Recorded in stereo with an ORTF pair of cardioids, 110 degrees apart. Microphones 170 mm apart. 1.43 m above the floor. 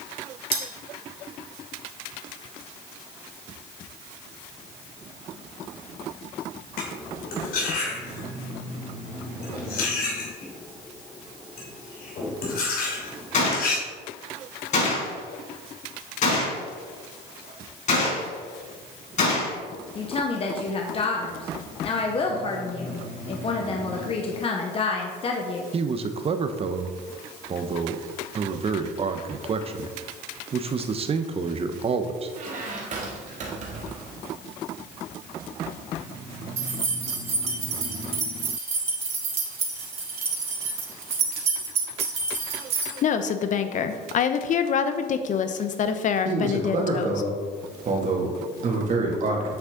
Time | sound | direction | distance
0.5 | cutlery clinking | 40° right | 2.5 m
6.8 | cutlery clinking | 65° left | 2.5 m
13.3 | a gunshot | 50° left | 4 m
19.9 | a woman speaking | 35° left | 1.2 m
25.7 | a man speaking | 35° right | 1.0 m
32.3 | a squeak | 50° right | 2 m
36.6 | keys jangling | 40° right | 3 m
43.0 | a woman speaking | 50° left | 0.9 m
46.2 | a man speaking | 45° right | 2.5 m